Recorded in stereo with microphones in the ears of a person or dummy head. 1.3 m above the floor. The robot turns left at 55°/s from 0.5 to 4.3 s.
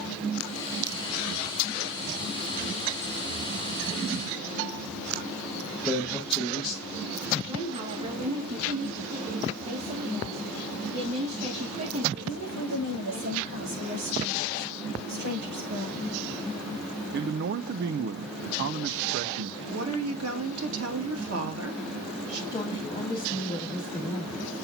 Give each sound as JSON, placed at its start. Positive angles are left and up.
{"t": 5.8, "sound": "a man speaking", "side_deg": 5, "distance_m": 1.5}
{"t": 7.5, "sound": "a woman speaking", "side_deg": -30, "distance_m": 2.0}
{"t": 12.2, "sound": "a woman speaking", "side_deg": -55, "distance_m": 5.5}
{"t": 17.1, "sound": "a man speaking", "side_deg": -60, "distance_m": 0.5}
{"t": 19.7, "sound": "a woman speaking", "side_deg": -80, "distance_m": 2.0}
{"t": 22.5, "sound": "a woman speaking", "side_deg": 25, "distance_m": 3.0}